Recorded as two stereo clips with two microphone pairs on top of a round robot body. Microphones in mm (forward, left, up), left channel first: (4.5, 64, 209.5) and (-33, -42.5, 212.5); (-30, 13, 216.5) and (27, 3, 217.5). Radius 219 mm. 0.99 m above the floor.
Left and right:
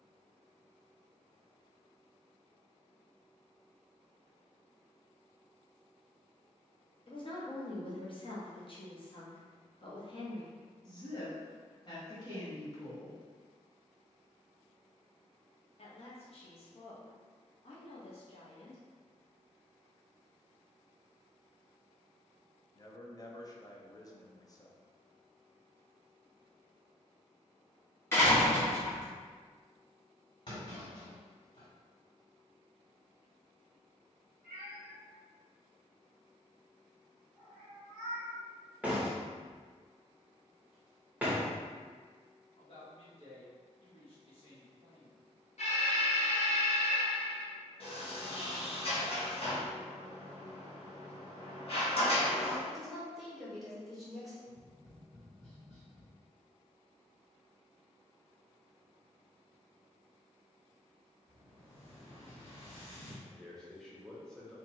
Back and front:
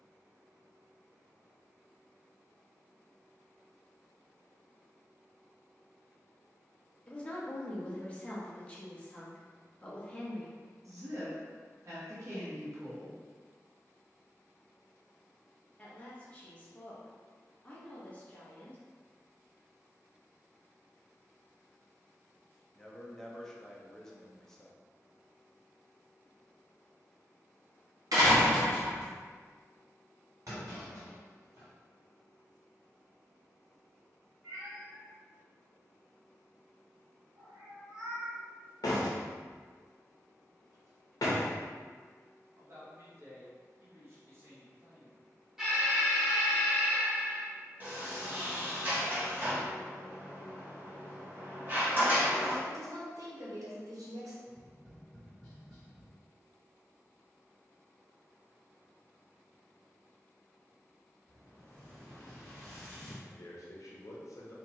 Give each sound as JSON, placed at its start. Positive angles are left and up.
{"t": 7.1, "sound": "a woman speaking", "azimuth_deg": 105, "distance_m": 1.3}
{"t": 10.8, "sound": "a woman speaking", "azimuth_deg": 20, "distance_m": 1.9}
{"t": 15.8, "sound": "a woman speaking", "azimuth_deg": 100, "distance_m": 1.2}
{"t": 22.8, "sound": "a man speaking", "azimuth_deg": 90, "distance_m": 0.9}
{"t": 28.1, "sound": "a door slam", "azimuth_deg": 0, "distance_m": 0.8}
{"t": 30.5, "sound": "a clunk", "azimuth_deg": 20, "distance_m": 1.9}
{"t": 34.4, "sound": "a cat meowing", "azimuth_deg": -45, "distance_m": 0.8}
{"t": 38.8, "sound": "a door slam", "azimuth_deg": 175, "distance_m": 0.7}
{"t": 42.6, "sound": "a man speaking", "azimuth_deg": 35, "distance_m": 1.4}
{"t": 45.6, "sound": "an alarm", "azimuth_deg": 75, "distance_m": 1.2}
{"t": 47.8, "sound": "a sliding door", "azimuth_deg": 45, "distance_m": 1.8}
{"t": 52.7, "sound": "a woman speaking", "azimuth_deg": -20, "distance_m": 1.1}
{"t": 54.5, "sound": "tapping", "azimuth_deg": 85, "distance_m": 1.1}
{"t": 61.3, "sound": "an explosion", "azimuth_deg": 95, "distance_m": 1.9}
{"t": 63.2, "sound": "a man speaking", "azimuth_deg": 155, "distance_m": 1.2}